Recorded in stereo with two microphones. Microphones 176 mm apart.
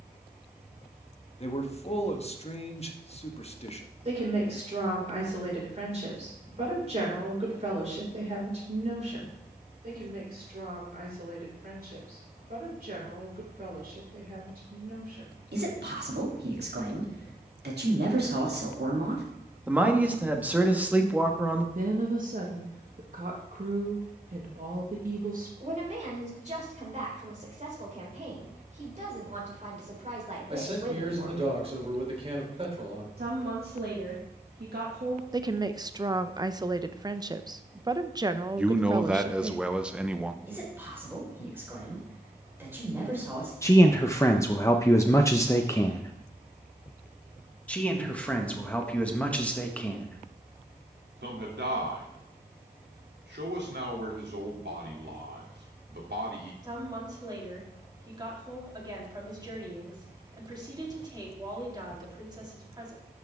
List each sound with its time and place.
1.4 s a man speaking: 35° left (ahead or behind), 1.2 m
4.0 s a woman speaking: 40° right (ahead or behind), 4.5 m
9.8 s a woman speaking: 60° right (ahead or behind), 4.5 m
15.5 s a man speaking: 70° right (ahead or behind), 2.5 m
19.7 s a man speaking: 10° right (ahead or behind), 1.3 m
21.8 s a woman speaking: 50° right (ahead or behind), 1.5 m
25.6 s a woman speaking: 40° right (ahead or behind), 4 m
30.5 s a man speaking: 35° right (ahead or behind), 3.5 m
33.2 s a woman speaking: 65° right (ahead or behind), 2 m
35.3 s a woman speaking: 25° right (ahead or behind), 0.5 m
38.6 s a man speaking: 5° right (ahead or behind), 0.8 m
40.5 s a man speaking: 10° right (ahead or behind), 4 m
43.6 s a man speaking: 15° left (ahead or behind), 0.5 m
47.7 s a man speaking: 10° left (ahead or behind), 1.5 m
51.2 s a man speaking: 80° right, 2.5 m
56.6 s a woman speaking: 25° right (ahead or behind), 3 m